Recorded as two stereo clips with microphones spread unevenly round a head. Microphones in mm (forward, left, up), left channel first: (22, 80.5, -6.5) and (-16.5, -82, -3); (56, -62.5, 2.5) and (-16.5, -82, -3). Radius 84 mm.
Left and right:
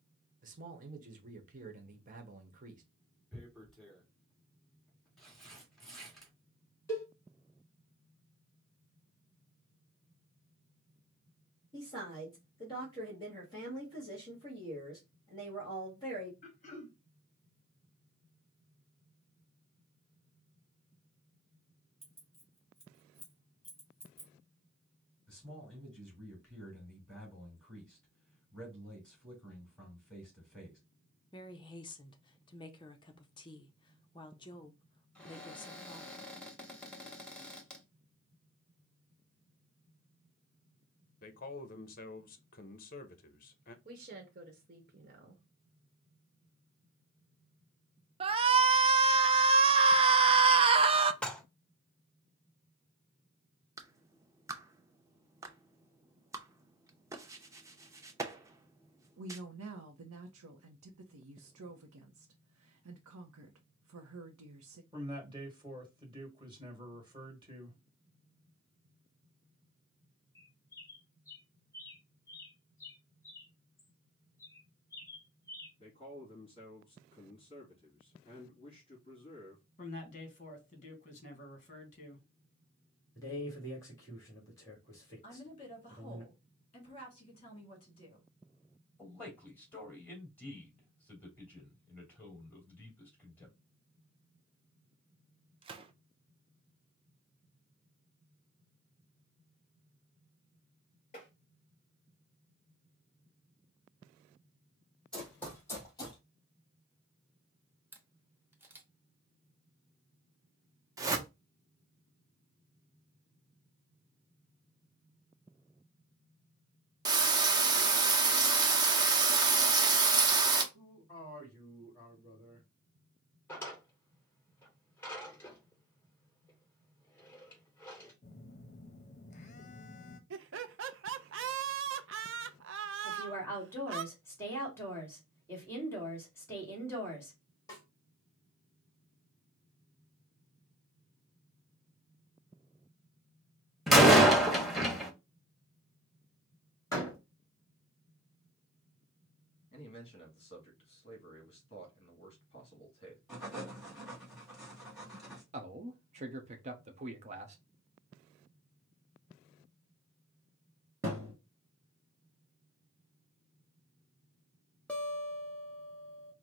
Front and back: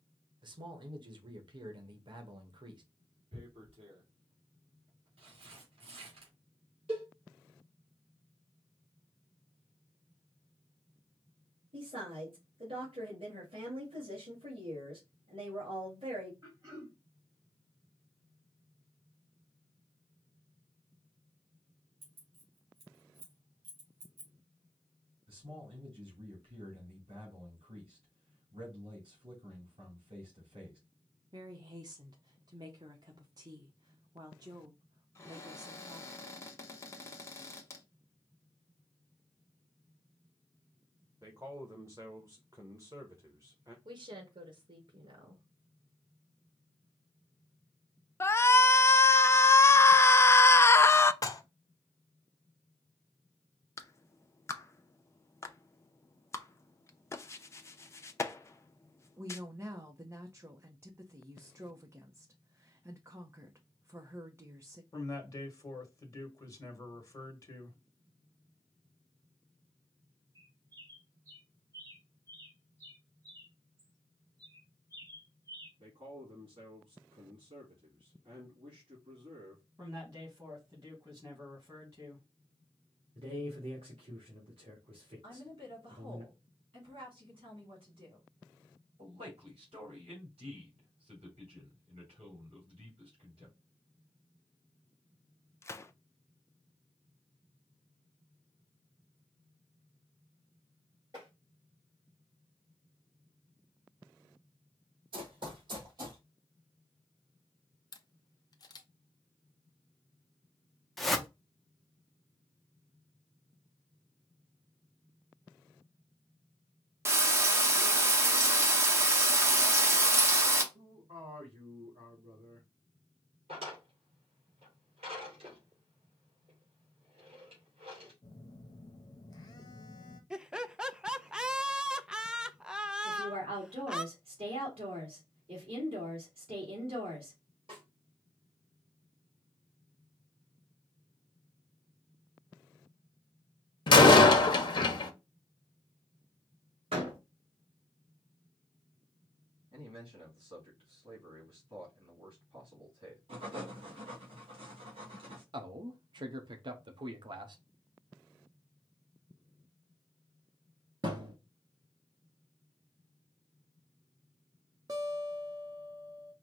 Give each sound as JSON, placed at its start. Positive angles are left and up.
{"t": 0.4, "sound": "a man speaking", "azimuth_deg": -150, "distance_m": 1.1}
{"t": 3.3, "sound": "tearing paper", "azimuth_deg": 165, "distance_m": 1.7}
{"t": 6.9, "sound": "a cowbell", "azimuth_deg": 155, "distance_m": 2.0}
{"t": 11.7, "sound": "a woman speaking", "azimuth_deg": 145, "distance_m": 2.0}
{"t": 16.4, "sound": "throat clearing", "azimuth_deg": 125, "distance_m": 1.2}
{"t": 22.0, "sound": "keys jangling", "azimuth_deg": 170, "distance_m": 2.5}
{"t": 25.3, "sound": "a man speaking", "azimuth_deg": 160, "distance_m": 3.0}
{"t": 31.3, "sound": "a woman speaking", "azimuth_deg": 140, "distance_m": 0.7}
{"t": 35.1, "sound": "a cupboard door", "azimuth_deg": -5, "distance_m": 0.9}
{"t": 41.2, "sound": "a man speaking", "azimuth_deg": 120, "distance_m": 0.8}
{"t": 43.9, "sound": "a woman speaking", "azimuth_deg": -150, "distance_m": 1.1}
{"t": 48.2, "sound": "a shout", "azimuth_deg": -45, "distance_m": 0.5}
{"t": 51.2, "sound": "dishes clattering", "azimuth_deg": -10, "distance_m": 0.6}
{"t": 53.8, "sound": "a clap", "azimuth_deg": -35, "distance_m": 0.6}
{"t": 59.2, "sound": "a woman speaking", "azimuth_deg": -105, "distance_m": 0.7}
{"t": 64.9, "sound": "a man speaking", "azimuth_deg": -35, "distance_m": 1.2}
{"t": 70.3, "sound": "a bird", "azimuth_deg": 145, "distance_m": 0.9}
{"t": 75.8, "sound": "a man speaking", "azimuth_deg": 135, "distance_m": 2.5}
{"t": 79.8, "sound": "a man speaking", "azimuth_deg": 125, "distance_m": 1.5}
{"t": 83.2, "sound": "a man speaking", "azimuth_deg": 150, "distance_m": 1.8}
{"t": 85.2, "sound": "a woman speaking", "azimuth_deg": 135, "distance_m": 2.5}
{"t": 89.0, "sound": "a man speaking", "azimuth_deg": 160, "distance_m": 3.0}
{"t": 95.6, "sound": "a gunshot", "azimuth_deg": -40, "distance_m": 0.5}
{"t": 101.1, "sound": "tapping", "azimuth_deg": 130, "distance_m": 2.5}
{"t": 105.1, "sound": "running footsteps", "azimuth_deg": 165, "distance_m": 2.5}
{"t": 107.9, "sound": "a camera shutter", "azimuth_deg": -25, "distance_m": 0.9}
{"t": 111.0, "sound": "a whoosh", "azimuth_deg": -60, "distance_m": 0.7}
{"t": 117.0, "sound": "frying", "azimuth_deg": -140, "distance_m": 0.8}
{"t": 120.7, "sound": "a man speaking", "azimuth_deg": 150, "distance_m": 2.0}
{"t": 123.5, "sound": "a drawer", "azimuth_deg": 155, "distance_m": 2.5}
{"t": 128.2, "sound": "a phone buzzing", "azimuth_deg": 35, "distance_m": 0.6}
{"t": 130.3, "sound": "laughter", "azimuth_deg": -85, "distance_m": 0.7}
{"t": 133.0, "sound": "a woman speaking", "azimuth_deg": 155, "distance_m": 2.0}
{"t": 137.7, "sound": "a snare drum", "azimuth_deg": 145, "distance_m": 2.0}
{"t": 143.9, "sound": "a door slam", "azimuth_deg": -15, "distance_m": 0.9}
{"t": 146.9, "sound": "a door slam", "azimuth_deg": 150, "distance_m": 2.5}
{"t": 149.7, "sound": "a man speaking", "azimuth_deg": 135, "distance_m": 2.0}
{"t": 153.3, "sound": "writing", "azimuth_deg": 170, "distance_m": 2.5}
{"t": 155.5, "sound": "a man speaking", "azimuth_deg": -155, "distance_m": 0.8}
{"t": 161.0, "sound": "a thud", "azimuth_deg": -170, "distance_m": 1.8}
{"t": 164.9, "sound": "a guitar", "azimuth_deg": 160, "distance_m": 0.6}